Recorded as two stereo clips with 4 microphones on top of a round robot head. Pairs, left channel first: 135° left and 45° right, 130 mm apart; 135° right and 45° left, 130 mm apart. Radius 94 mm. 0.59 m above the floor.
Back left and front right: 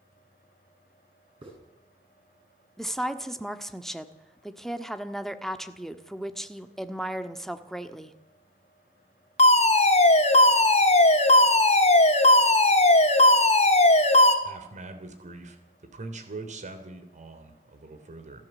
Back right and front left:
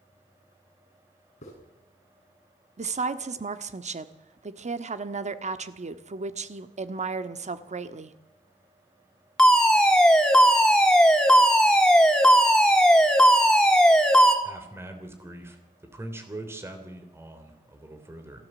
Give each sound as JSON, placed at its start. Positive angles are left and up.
{"t": 1.4, "sound": "a hiss", "azimuth_deg": -95, "distance_m": 8.0}
{"t": 2.8, "sound": "a woman speaking", "azimuth_deg": 45, "distance_m": 1.4}
{"t": 9.4, "sound": "a fire alarm", "azimuth_deg": 145, "distance_m": 2.5}
{"t": 14.4, "sound": "a man speaking", "azimuth_deg": -25, "distance_m": 3.0}